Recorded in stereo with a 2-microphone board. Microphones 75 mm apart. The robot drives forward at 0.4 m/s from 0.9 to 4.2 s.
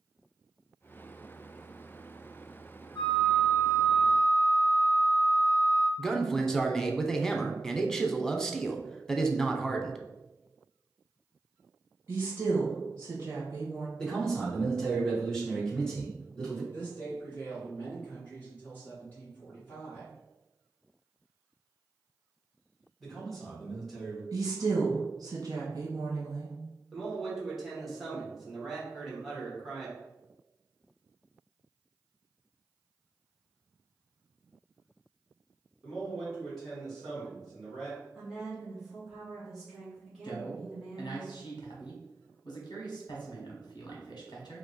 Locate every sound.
3.0 s a flute: 75° left (ahead or behind), 1.4 m; by 5.9 s 60° left (ahead or behind), 1.6 m
6.0 s a man speaking: 5° left (ahead or behind), 0.5 m
12.1 s a woman speaking: 30° right (ahead or behind), 1.1 m
14.0 s a man speaking: 10° left (ahead or behind), 1.9 m
16.7 s a woman speaking: 25° left (ahead or behind), 1.3 m
23.0 s a man speaking: 5° left (ahead or behind), 1.4 m
24.3 s a woman speaking: 50° right (ahead or behind), 1.2 m
26.9 s a man speaking: centre (ahead or behind), 1.4 m
35.8 s a man speaking: 5° left (ahead or behind), 1.6 m
38.1 s a woman speaking: 5° right (ahead or behind), 1.0 m
40.2 s a man speaking: 75° left (ahead or behind), 1.0 m